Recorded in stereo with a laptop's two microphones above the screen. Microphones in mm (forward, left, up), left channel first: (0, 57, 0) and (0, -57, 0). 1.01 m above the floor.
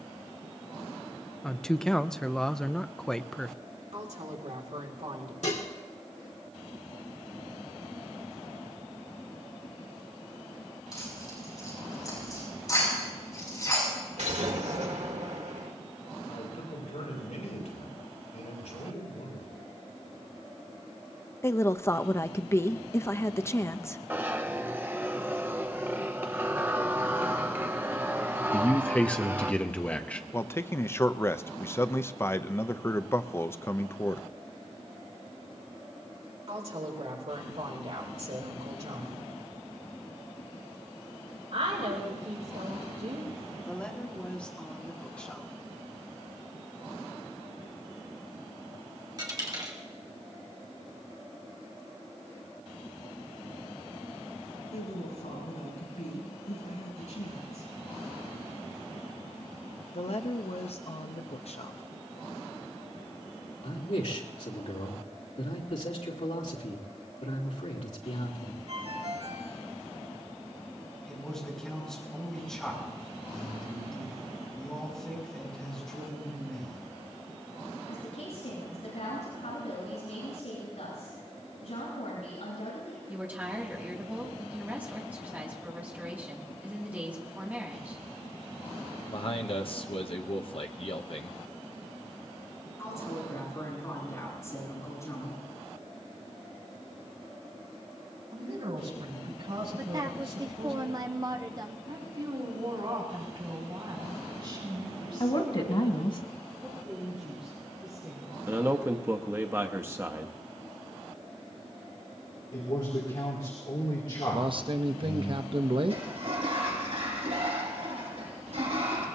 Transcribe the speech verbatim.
On two counts, her laws are not quite perfect. I'll telegraph her and find her. They little thought what I could be if I had the chance. The youth hastened to get into action. While taking a short rest, we suddenly spied another herd of buffaloes coming toward us. I'll telegraph her and find out, said Uncle John. I know what he's going to do. The letter was on the bookshelf. They little thought what I could be if I had the chance. The letter was on the bookshelf. I wish, said the girl, that I possessed your philosophy, but I'm afraid it's beyond me. It was the Count's only child, Indeed. We all think that it has driven him mad. As the case stands, the balance of probabilities may be stated thus. John Hornby undoubtedly... You were tired or irritable, you can rest or exercise for restoration, as in the days before marriage. Behind us was a wolf-like yelping. I'll telegraph her and find out, said Uncle John. A mineral spring because but of that was before my martyrdom. That feeling wore off after a while. She never I worked at Niles. Buffalo juice to stay. An unopened book lay by her side. It was the Count's only child. Lost anything, Captain Blake?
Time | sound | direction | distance
1.4 | a man speaking | 5° left (ahead or behind) | 0.5 m
3.9 | a woman speaking | 80° right | 2.5 m
5.4 | dishes clattering | 80° left | 1.8 m
10.9 | tearing paper | 30° left (ahead or behind) | 7.5 m
14.2 | an explosion | 80° right | 1.8 m
16.3 | a man speaking | 85° left | 7.5 m
21.4 | a woman speaking | 25° left (ahead or behind) | 0.7 m
24.1 | a zipper | 20° right (ahead or behind) | 0.6 m
28.5 | a man speaking | 10° left (ahead or behind) | 0.8 m
30.3 | a man speaking | 20° left (ahead or behind) | 0.6 m
36.5 | a woman speaking | 65° right (ahead or behind) | 3.5 m
41.5 | a woman speaking | 85° right | 4 m
43.6 | a woman speaking | 10° left (ahead or behind) | 1.9 m
49.2 | a dropped coin | 35° right (ahead or behind) | 2 m
54.7 | a woman speaking | 85° left | 7.5 m
59.9 | a woman speaking | 60° left (ahead or behind) | 0.7 m
63.6 | a man speaking | 80° left | 3 m
68.7 | a ringtone | 60° right (ahead or behind) | 4.5 m
71.1 | a man speaking | 5° left (ahead or behind) | 6 m
77.9 | a woman speaking | 75° left (ahead or behind) | 8.5 m
83.1 | a woman speaking | 15° right (ahead or behind) | 2.5 m
89.1 | a man speaking | 50° left (ahead or behind) | 0.8 m
92.8 | a woman speaking | 30° left (ahead or behind) | 9 m
98.3 | a man speaking | 60° right (ahead or behind) | 6.5 m
99.7 | a woman speaking | 35° right (ahead or behind) | 0.7 m
101.9 | a woman speaking | 45° right (ahead or behind) | 6 m
105.2 | a woman speaking | 45° left (ahead or behind) | 1.9 m
106.6 | a woman speaking | 5° right (ahead or behind) | 3.5 m
108.5 | a man speaking | 20° right (ahead or behind) | 0.8 m
112.5 | a man speaking | 45° left (ahead or behind) | 2.5 m
114.3 | a man speaking | 50° right (ahead or behind) | 0.8 m
115.9 | a sliding door | 70° right (ahead or behind) | 6.5 m